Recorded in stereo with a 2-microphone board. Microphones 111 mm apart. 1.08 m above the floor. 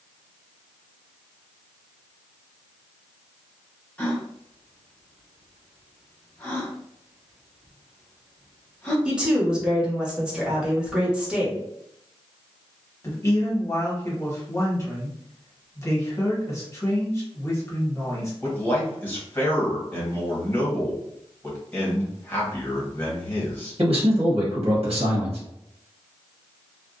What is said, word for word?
He too was buried in Westminster Abbey with great state. And even while he was wondering, they heard a strange whispering noise. What life is fairer and more noble? What end happier than his? It was Smith Oldwick who broke the silence.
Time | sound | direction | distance
4.0 | a gasp | 15° left (ahead or behind) | 1.0 m
9.1 | a woman speaking | 10° right (ahead or behind) | 1.0 m
13.0 | a man speaking | 25° left (ahead or behind) | 1.2 m
18.4 | a man speaking | 15° left (ahead or behind) | 1.4 m
23.8 | a man speaking | 60° right (ahead or behind) | 1.1 m